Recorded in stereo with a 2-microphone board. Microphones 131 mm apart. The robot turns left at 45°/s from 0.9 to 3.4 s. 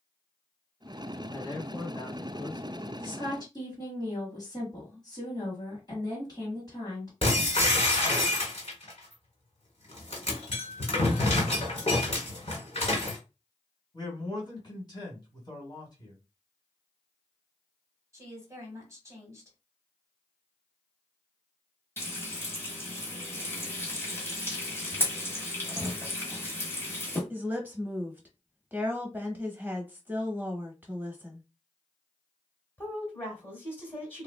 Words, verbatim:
I therefore bound it closely. The Scotch evening meal was simple, soon over, and then came the time to... We are more than content with our lot here. She is very much changed. His lips moved. Darrell bent his head still lower to listen. Poor old Raffles used to say that she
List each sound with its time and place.
1.3 s a man speaking: 125° left, 1.2 m; by 2.9 s 50° left, 1.2 m
3.0 s a woman speaking: 40° left (ahead or behind), 1.3 m; by 7.1 s 30° left (ahead or behind), 1.3 m
7.2 s breaking glass: 50° left (ahead or behind), 1.4 m
13.9 s a man speaking: 30° left (ahead or behind), 1.9 m
18.1 s a woman speaking: 20° right (ahead or behind), 1.4 m
22.0 s frying: 20° left (ahead or behind), 1.4 m
27.3 s a woman speaking: 15° right (ahead or behind), 1.0 m
32.8 s a woman speaking: 15° left (ahead or behind), 1.2 m